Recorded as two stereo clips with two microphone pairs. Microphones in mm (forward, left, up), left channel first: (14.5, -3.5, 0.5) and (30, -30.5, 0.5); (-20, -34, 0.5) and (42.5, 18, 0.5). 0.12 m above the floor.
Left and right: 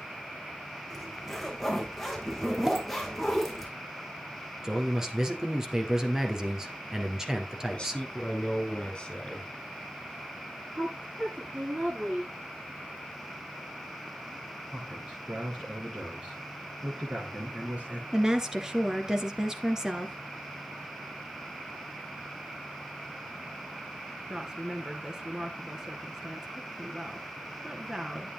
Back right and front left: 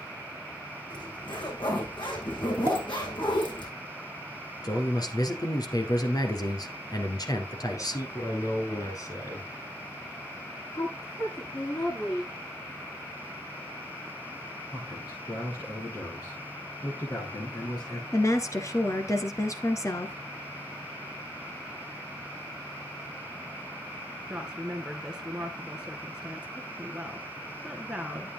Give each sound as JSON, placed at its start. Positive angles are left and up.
{"t": 0.9, "sound": "a zipper", "azimuth_deg": -150, "distance_m": 4.0}
{"t": 2.7, "sound": "a pop", "azimuth_deg": -5, "distance_m": 2.0}
{"t": 4.6, "sound": "a man speaking", "azimuth_deg": -130, "distance_m": 2.0}
{"t": 7.7, "sound": "a man speaking", "azimuth_deg": 180, "distance_m": 4.0}
{"t": 10.7, "sound": "a woman speaking", "azimuth_deg": -110, "distance_m": 9.5}
{"t": 14.7, "sound": "a man speaking", "azimuth_deg": -110, "distance_m": 8.5}
{"t": 18.1, "sound": "a woman speaking", "azimuth_deg": -125, "distance_m": 1.7}
{"t": 24.3, "sound": "a woman speaking", "azimuth_deg": -25, "distance_m": 1.2}